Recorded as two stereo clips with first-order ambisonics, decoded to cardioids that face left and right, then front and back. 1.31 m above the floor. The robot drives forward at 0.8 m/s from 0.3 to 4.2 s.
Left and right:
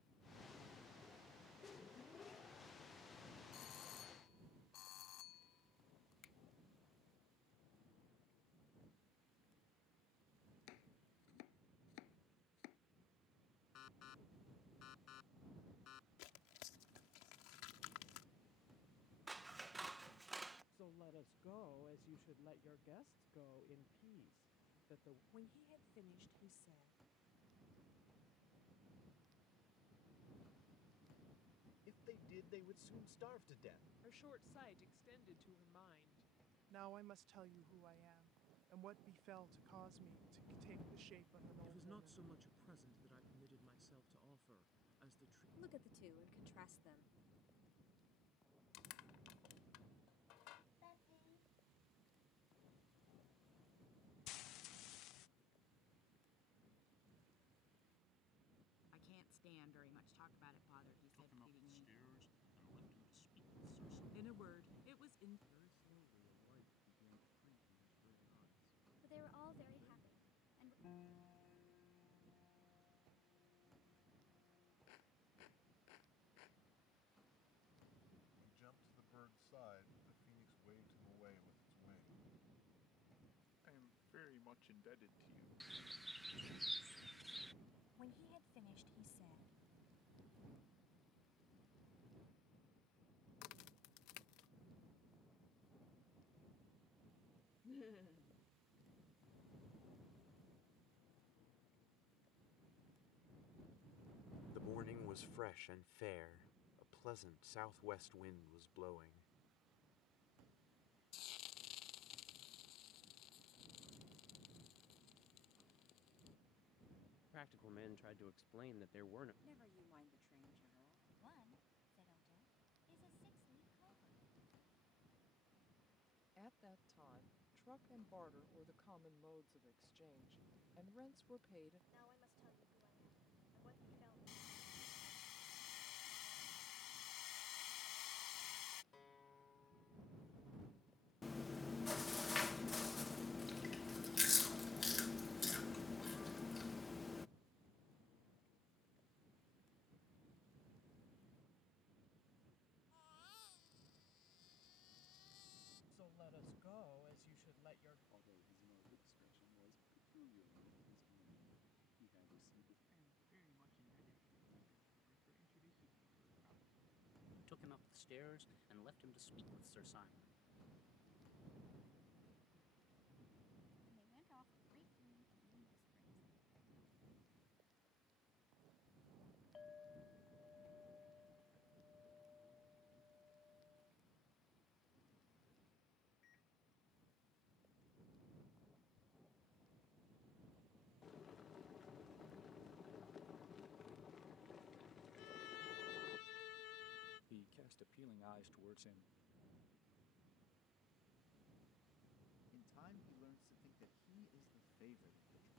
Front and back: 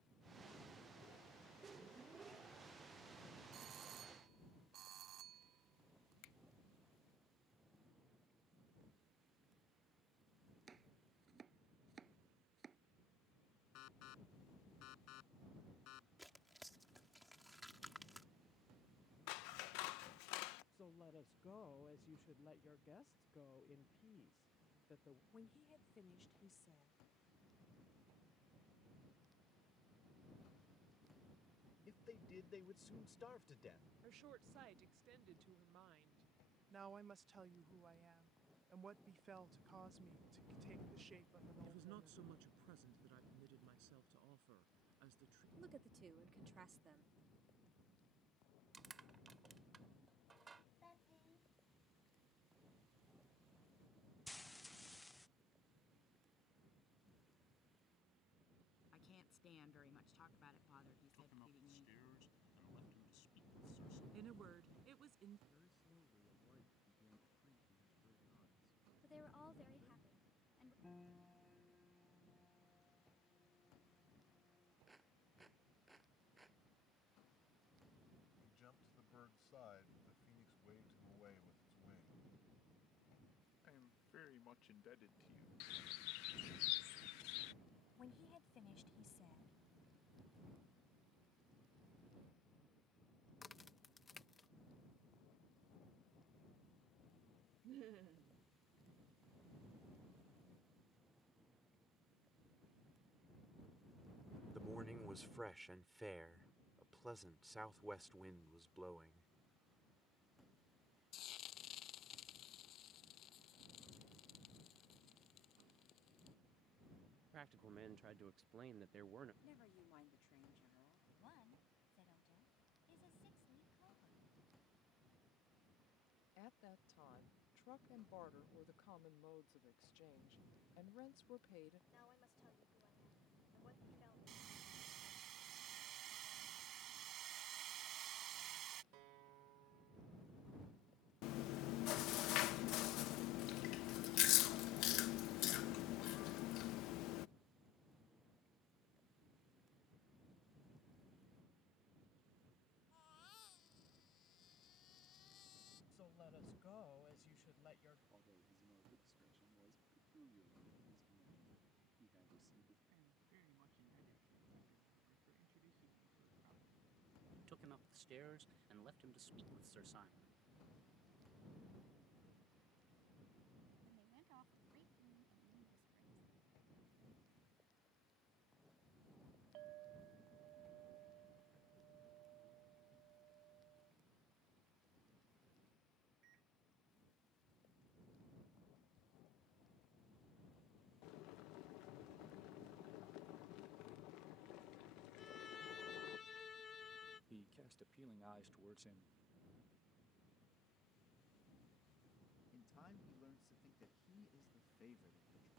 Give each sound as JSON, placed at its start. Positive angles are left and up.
{"t": 3.5, "sound": "a doorbell", "azimuth_deg": 130}
{"t": 6.2, "sound": "a finger snap", "azimuth_deg": 35}
{"t": 10.7, "sound": "chopping", "azimuth_deg": 110}
{"t": 13.8, "sound": "an alarm", "azimuth_deg": 40}
{"t": 16.2, "sound": "tearing paper", "azimuth_deg": 90}
{"t": 19.3, "sound": "scissors", "azimuth_deg": -5}
{"t": 20.7, "sound": "a woman speaking", "azimuth_deg": 70}
{"t": 25.3, "sound": "a woman speaking", "azimuth_deg": 70}
{"t": 31.9, "sound": "a man speaking", "azimuth_deg": 70}
{"t": 34.0, "sound": "a woman speaking", "azimuth_deg": 145}
{"t": 36.7, "sound": "a woman speaking", "azimuth_deg": -120}
{"t": 41.6, "sound": "a woman speaking", "azimuth_deg": -175}
{"t": 45.6, "sound": "a woman speaking", "azimuth_deg": 115}
{"t": 48.7, "sound": "crushing", "azimuth_deg": 110}
{"t": 50.8, "sound": "a child speaking", "azimuth_deg": 75}
{"t": 54.3, "sound": "frying", "azimuth_deg": 85}
{"t": 58.9, "sound": "a woman speaking", "azimuth_deg": 65}
{"t": 61.0, "sound": "a man speaking", "azimuth_deg": 25}
{"t": 64.1, "sound": "a woman speaking", "azimuth_deg": 125}
{"t": 65.5, "sound": "a man speaking", "azimuth_deg": 80}
{"t": 69.0, "sound": "a woman speaking", "azimuth_deg": 80}
{"t": 70.8, "sound": "a piano", "azimuth_deg": 75}
{"t": 74.9, "sound": "a clap", "azimuth_deg": 100}
{"t": 78.4, "sound": "a man speaking", "azimuth_deg": 55}
{"t": 83.6, "sound": "a man speaking", "azimuth_deg": 50}
{"t": 85.6, "sound": "a bird", "azimuth_deg": 0}
{"t": 88.0, "sound": "a woman speaking", "azimuth_deg": 60}
{"t": 93.4, "sound": "a crack", "azimuth_deg": 75}
{"t": 97.6, "sound": "laughter", "azimuth_deg": 160}
{"t": 104.5, "sound": "a man speaking", "azimuth_deg": 95}
{"t": 111.1, "sound": "frying", "azimuth_deg": 50}
{"t": 117.3, "sound": "a man speaking", "azimuth_deg": 125}
{"t": 119.4, "sound": "a woman speaking", "azimuth_deg": 25}
{"t": 121.2, "sound": "a woman speaking", "azimuth_deg": 30}
{"t": 126.4, "sound": "a woman speaking", "azimuth_deg": 10}
{"t": 131.9, "sound": "a woman speaking", "azimuth_deg": 45}
{"t": 134.3, "sound": "hammering", "azimuth_deg": 130}
{"t": 138.9, "sound": "a guitar", "azimuth_deg": 160}
{"t": 141.2, "sound": "chewing", "azimuth_deg": 15}
{"t": 152.9, "sound": "a baby crying", "azimuth_deg": 55}
{"t": 155.9, "sound": "a woman speaking", "azimuth_deg": 55}
{"t": 158.1, "sound": "a man speaking", "azimuth_deg": 105}
{"t": 162.9, "sound": "a man speaking", "azimuth_deg": 180}
{"t": 167.3, "sound": "a man speaking", "azimuth_deg": 130}
{"t": 173.8, "sound": "a woman speaking", "azimuth_deg": 175}
{"t": 179.5, "sound": "a clink", "azimuth_deg": 155}
{"t": 186.2, "sound": "a microwave", "azimuth_deg": 145}
{"t": 188.6, "sound": "footsteps", "azimuth_deg": 40}
{"t": 191.0, "sound": "boiling", "azimuth_deg": 25}
{"t": 195.2, "sound": "a violin", "azimuth_deg": 70}
{"t": 197.3, "sound": "a man speaking", "azimuth_deg": 95}
{"t": 202.5, "sound": "a man speaking", "azimuth_deg": 70}